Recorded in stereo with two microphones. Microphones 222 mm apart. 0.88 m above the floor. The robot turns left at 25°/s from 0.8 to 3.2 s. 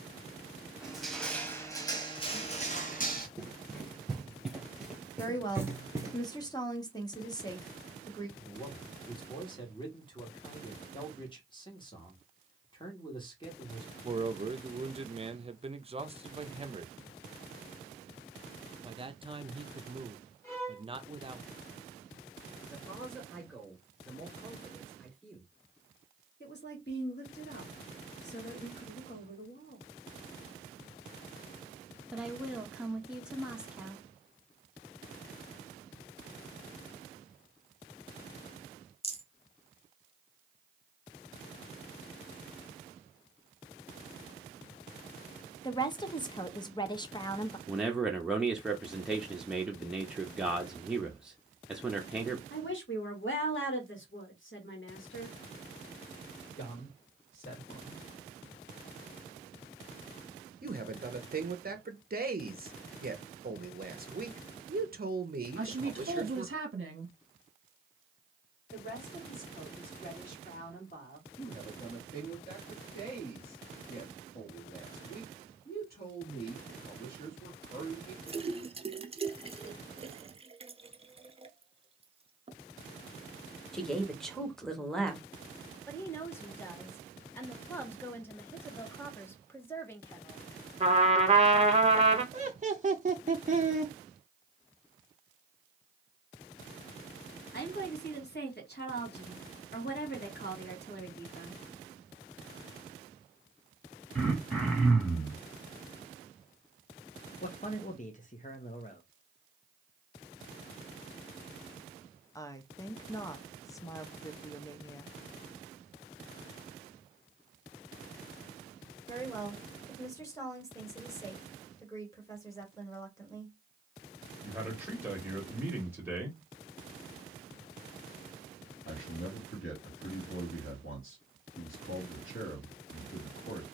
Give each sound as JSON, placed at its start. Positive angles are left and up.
{"t": 0.8, "sound": "crushing", "azimuth_deg": -175, "distance_m": 1.0}
{"t": 3.4, "sound": "running footsteps", "side_deg": 0, "distance_m": 2.5}
{"t": 5.2, "sound": "a woman speaking", "side_deg": 20, "distance_m": 1.0}
{"t": 8.4, "sound": "a man speaking", "side_deg": 20, "distance_m": 1.2}
{"t": 14.0, "sound": "a man speaking", "side_deg": -25, "distance_m": 0.6}
{"t": 18.8, "sound": "a man speaking", "side_deg": -25, "distance_m": 0.6}
{"t": 20.4, "sound": "a violin", "side_deg": 10, "distance_m": 1.6}
{"t": 22.6, "sound": "a man speaking", "side_deg": 5, "distance_m": 2.5}
{"t": 26.4, "sound": "a woman speaking", "side_deg": 50, "distance_m": 1.9}
{"t": 32.1, "sound": "a woman speaking", "side_deg": -5, "distance_m": 1.0}
{"t": 39.0, "sound": "a rattle", "side_deg": 30, "distance_m": 1.0}
{"t": 45.6, "sound": "a woman speaking", "side_deg": 20, "distance_m": 0.7}
{"t": 47.7, "sound": "a man speaking", "side_deg": -5, "distance_m": 0.6}
{"t": 52.5, "sound": "a woman speaking", "side_deg": 60, "distance_m": 1.2}
{"t": 56.6, "sound": "a man speaking", "side_deg": 50, "distance_m": 1.3}
{"t": 60.6, "sound": "a man speaking", "side_deg": -45, "distance_m": 0.7}
{"t": 65.5, "sound": "a woman speaking", "side_deg": -60, "distance_m": 0.9}
{"t": 68.7, "sound": "a woman speaking", "side_deg": 40, "distance_m": 2.5}
{"t": 71.4, "sound": "a man speaking", "side_deg": 45, "distance_m": 1.7}
{"t": 78.3, "sound": "a splash", "side_deg": -25, "distance_m": 0.5}
{"t": 83.7, "sound": "a woman speaking", "side_deg": 0, "distance_m": 1.0}
{"t": 85.9, "sound": "a woman speaking", "side_deg": 10, "distance_m": 0.9}
{"t": 90.8, "sound": "a trumpet", "side_deg": -30, "distance_m": 1.0}
{"t": 92.3, "sound": "laughter", "side_deg": -35, "distance_m": 0.5}
{"t": 97.5, "sound": "a woman speaking", "side_deg": 45, "distance_m": 1.5}
{"t": 104.2, "sound": "throat clearing", "side_deg": 5, "distance_m": 1.5}
{"t": 107.4, "sound": "a man speaking", "side_deg": 35, "distance_m": 0.7}
{"t": 112.3, "sound": "a woman speaking", "side_deg": 15, "distance_m": 0.6}
{"t": 119.1, "sound": "a woman speaking", "side_deg": 15, "distance_m": 1.7}
{"t": 124.4, "sound": "a man speaking", "side_deg": -5, "distance_m": 1.3}
{"t": 128.8, "sound": "a man speaking", "side_deg": 60, "distance_m": 1.8}